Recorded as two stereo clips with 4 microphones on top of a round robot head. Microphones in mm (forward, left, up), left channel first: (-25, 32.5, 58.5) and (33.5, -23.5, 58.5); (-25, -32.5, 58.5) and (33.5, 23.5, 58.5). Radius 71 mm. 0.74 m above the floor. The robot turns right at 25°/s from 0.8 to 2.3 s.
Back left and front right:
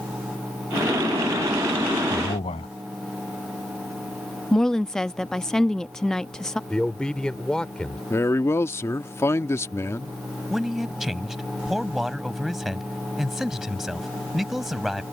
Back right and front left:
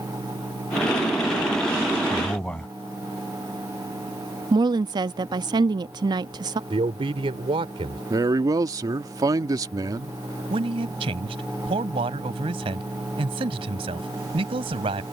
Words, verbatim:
Moreland says that by sending it tonight to Sol- The obedient Watkins. Very well, sir. Find this man. When he had changed, poured water over his head, and scented himself, Nicholas arrived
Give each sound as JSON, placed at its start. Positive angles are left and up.
{"t": 2.1, "sound": "a man speaking", "azimuth_deg": 140}
{"t": 4.5, "sound": "a woman speaking", "azimuth_deg": 55}
{"t": 6.7, "sound": "a man speaking", "azimuth_deg": 55}
{"t": 8.1, "sound": "a man speaking", "azimuth_deg": 80}
{"t": 10.5, "sound": "a man speaking", "azimuth_deg": 45}